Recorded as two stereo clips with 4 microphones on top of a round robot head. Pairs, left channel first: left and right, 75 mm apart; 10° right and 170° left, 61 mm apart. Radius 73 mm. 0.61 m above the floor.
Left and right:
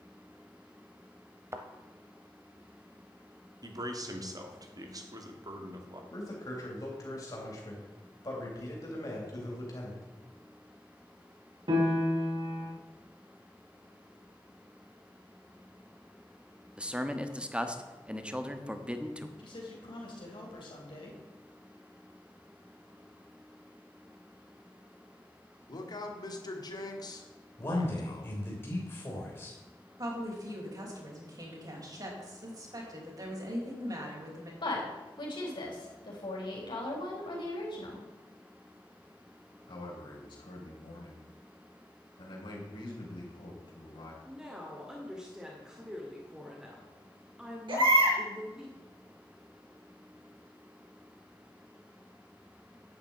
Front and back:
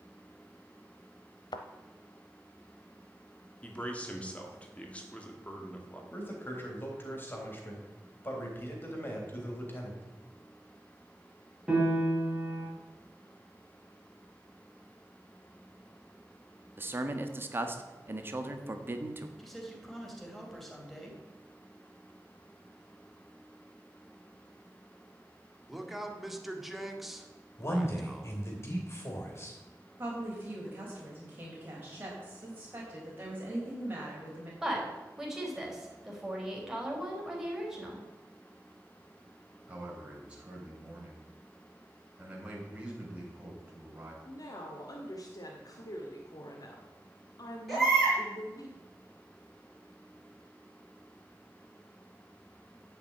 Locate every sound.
1.5 s a thud: 30° right, 0.8 m
3.6 s a man speaking: 75° right, 1.9 m
6.1 s a man speaking: 45° left, 3.5 m
11.7 s a piano: 110° right, 3.5 m
16.8 s a man speaking: 160° right, 1.3 m
19.4 s a man speaking: 75° left, 4 m
25.7 s a man speaking: 80° left, 2.0 m
27.6 s a man speaking: 30° left, 3.5 m
30.0 s a woman speaking: 125° right, 4 m
34.6 s a woman speaking: 85° left, 4 m
39.7 s a man speaking: 100° left, 3.5 m
44.2 s a woman speaking: 10° right, 1.7 m
47.7 s a baby crying: 100° right, 5.5 m